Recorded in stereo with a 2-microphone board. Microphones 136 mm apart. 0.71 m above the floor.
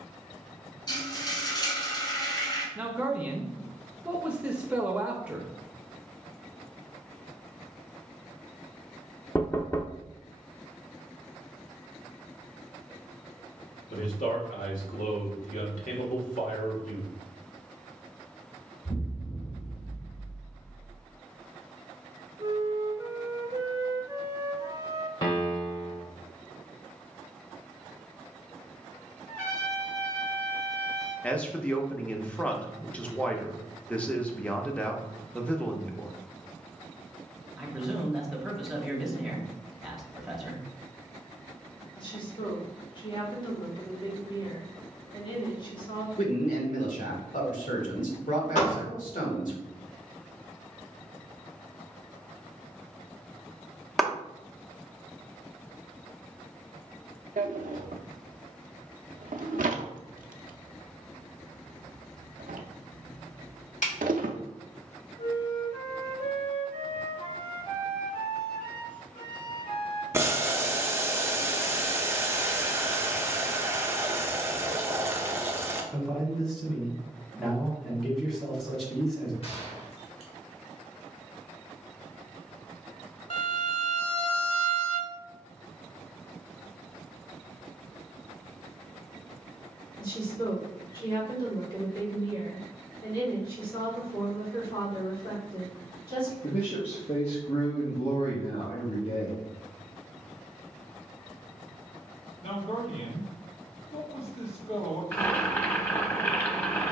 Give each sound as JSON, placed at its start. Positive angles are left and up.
{"t": 0.9, "sound": "frying", "side_deg": 35, "distance_m": 1.4}
{"t": 2.8, "sound": "a man speaking", "side_deg": -10, "distance_m": 0.7}
{"t": 9.3, "sound": "knocking", "side_deg": 20, "distance_m": 0.6}
{"t": 13.9, "sound": "a man speaking", "side_deg": 75, "distance_m": 1.7}
{"t": 18.9, "sound": "an explosion", "side_deg": 20, "distance_m": 1.4}
{"t": 22.4, "sound": "a flute", "side_deg": -25, "distance_m": 0.7}
{"t": 25.2, "sound": "a piano", "side_deg": 35, "distance_m": 1.2}
{"t": 29.3, "sound": "a trumpet", "side_deg": 75, "distance_m": 2.0}
{"t": 31.2, "sound": "a man speaking", "side_deg": 10, "distance_m": 0.7}
{"t": 37.6, "sound": "a man speaking", "side_deg": 0, "distance_m": 1.5}
{"t": 42.0, "sound": "a woman speaking", "side_deg": 40, "distance_m": 1.6}
{"t": 46.2, "sound": "a man speaking", "side_deg": 70, "distance_m": 1.7}
{"t": 48.5, "sound": "a door slam", "side_deg": 65, "distance_m": 2.5}
{"t": 54.0, "sound": "a clap", "side_deg": 0, "distance_m": 0.8}
{"t": 57.4, "sound": "a drawer", "side_deg": -85, "distance_m": 0.5}
{"t": 63.8, "sound": "a snare drum", "side_deg": 65, "distance_m": 2.5}
{"t": 65.2, "sound": "a flute", "side_deg": 70, "distance_m": 1.4}
{"t": 70.1, "sound": "boiling", "side_deg": -20, "distance_m": 0.7}
{"t": 75.9, "sound": "a man speaking", "side_deg": 0, "distance_m": 1.9}
{"t": 79.4, "sound": "a gunshot", "side_deg": 45, "distance_m": 1.1}
{"t": 83.3, "sound": "a violin", "side_deg": 50, "distance_m": 1.2}
{"t": 90.0, "sound": "a woman speaking", "side_deg": 35, "distance_m": 2.5}
{"t": 96.4, "sound": "a man speaking", "side_deg": 45, "distance_m": 1.0}
{"t": 102.4, "sound": "a man speaking", "side_deg": 50, "distance_m": 1.4}
{"t": 105.1, "sound": "boiling", "side_deg": 15, "distance_m": 0.9}